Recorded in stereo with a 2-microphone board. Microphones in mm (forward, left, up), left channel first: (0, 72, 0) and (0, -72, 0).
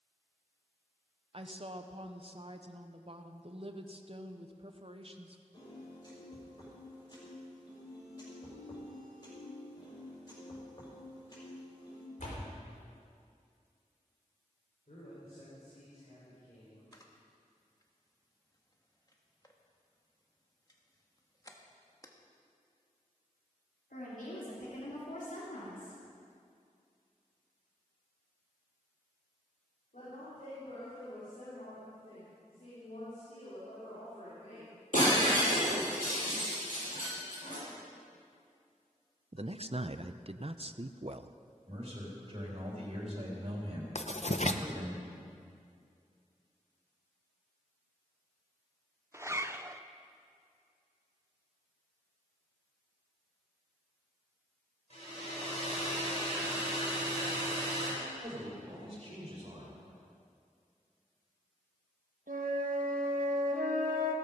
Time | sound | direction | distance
1.3 | a woman speaking | 45° right (ahead or behind) | 1.0 m
5.5 | a piano | 35° left (ahead or behind) | 5.5 m
12.2 | a door slam | 65° left (ahead or behind) | 4 m
14.9 | a man speaking | 55° left (ahead or behind) | 5 m
16.9 | a camera shutter | 25° left (ahead or behind) | 1.4 m
23.9 | a woman speaking | 75° left (ahead or behind) | 3 m
29.9 | a woman speaking | 65° left (ahead or behind) | 5 m
34.9 | breaking glass | 80° left | 7.5 m
39.3 | a man speaking | 45° right (ahead or behind) | 0.5 m
41.7 | a man speaking | 45° right (ahead or behind) | 3 m
44.0 | writing | 55° left (ahead or behind) | 0.7 m
49.1 | a zipper | 20° right (ahead or behind) | 0.5 m
54.9 | a hair dryer | 50° left (ahead or behind) | 7 m
58.0 | a man speaking | 45° right (ahead or behind) | 5.5 m
62.3 | a flute | 80° right | 1.5 m